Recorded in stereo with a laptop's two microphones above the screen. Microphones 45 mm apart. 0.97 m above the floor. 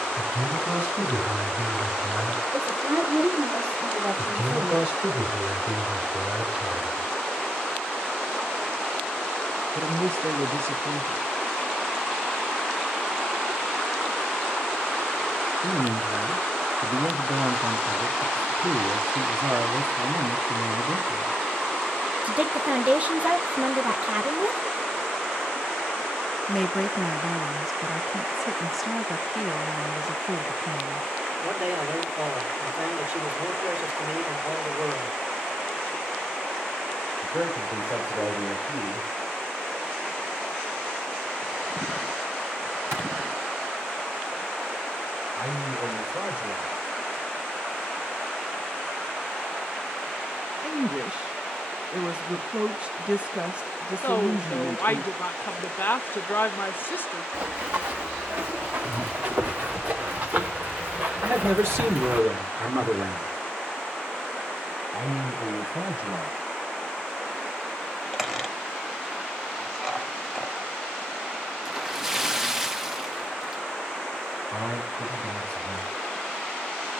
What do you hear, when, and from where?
0.2 s a man speaking: 35° right (ahead or behind), 7 m
2.5 s a woman speaking: 75° right (ahead or behind), 3.5 m
4.2 s a man speaking: 35° right (ahead or behind), 3 m
9.8 s a man speaking: 70° right (ahead or behind), 1.1 m
15.6 s a man speaking: 65° right (ahead or behind), 1.3 m
22.2 s a woman speaking: 35° right (ahead or behind), 0.9 m
26.5 s a woman speaking: centre (ahead or behind), 0.6 m
31.4 s a man speaking: 40° right (ahead or behind), 2.5 m
37.2 s a man speaking: 40° right (ahead or behind), 3.5 m
42.9 s a clap: 80° right, 8 m
45.4 s a man speaking: 45° right (ahead or behind), 3.5 m
50.6 s a woman speaking: 25° right (ahead or behind), 0.8 m
54.0 s a woman speaking: 50° left (ahead or behind), 0.7 m
57.3 s running footsteps: 65° right (ahead or behind), 5.5 m; by 62.2 s 35° right (ahead or behind), 3.5 m
61.2 s a man speaking: 65° right (ahead or behind), 2.5 m
64.9 s a man speaking: 40° right (ahead or behind), 5 m
68.1 s a squeak: centre (ahead or behind), 1.0 m
71.7 s a splash: 10° right (ahead or behind), 0.8 m
74.5 s a man speaking: 55° right (ahead or behind), 3.5 m